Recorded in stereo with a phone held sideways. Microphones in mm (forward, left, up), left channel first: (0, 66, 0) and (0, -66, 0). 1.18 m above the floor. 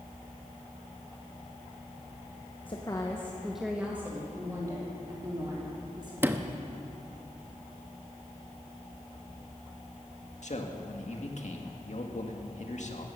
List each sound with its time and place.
2.7 s a woman speaking: 40° left (ahead or behind), 1.2 m; by 6.1 s 35° right (ahead or behind), 4 m
6.2 s a sliding door: 15° right (ahead or behind), 0.8 m
10.4 s a man speaking: 60° left (ahead or behind), 1.9 m